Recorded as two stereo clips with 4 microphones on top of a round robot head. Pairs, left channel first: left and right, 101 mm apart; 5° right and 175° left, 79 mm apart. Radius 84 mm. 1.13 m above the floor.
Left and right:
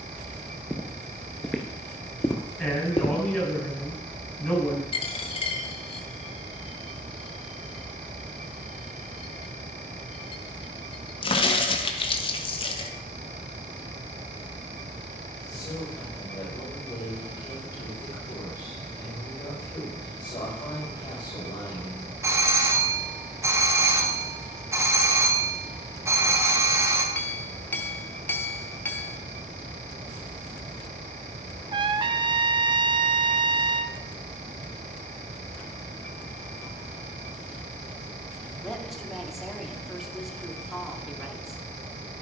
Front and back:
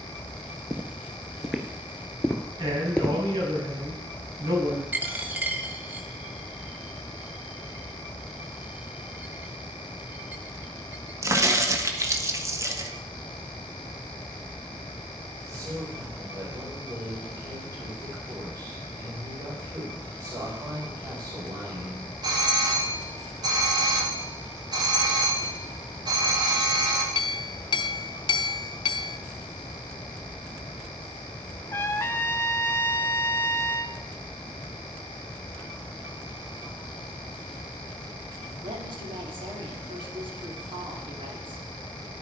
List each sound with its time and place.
0.7 s footsteps: 130° right, 1.1 m; by 3.1 s 65° left, 1.3 m
2.6 s a man speaking: 175° left, 7.5 m
4.9 s a dropped coin: 110° left, 1.5 m
11.2 s a crack: 125° left, 1.5 m
15.4 s a man speaking: 145° left, 5 m
22.2 s a doorbell: 150° right, 2.0 m
27.1 s a clink: 15° left, 0.7 m
31.7 s a trumpet: 60° right, 0.7 m
38.6 s a woman speaking: 175° right, 3 m